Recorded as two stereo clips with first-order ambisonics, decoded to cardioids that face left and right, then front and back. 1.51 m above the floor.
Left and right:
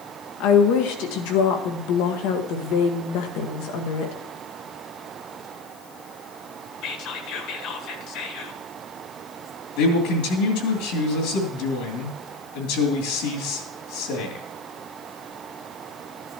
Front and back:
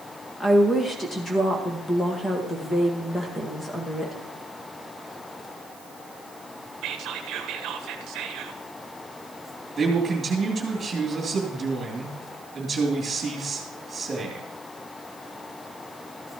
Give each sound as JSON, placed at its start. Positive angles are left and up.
{"t": 0.4, "sound": "a woman speaking", "azimuth_deg": 80, "distance_m": 1.6}
{"t": 6.8, "sound": "whispering", "azimuth_deg": 135, "distance_m": 1.3}
{"t": 9.8, "sound": "a man speaking", "azimuth_deg": 105, "distance_m": 3.0}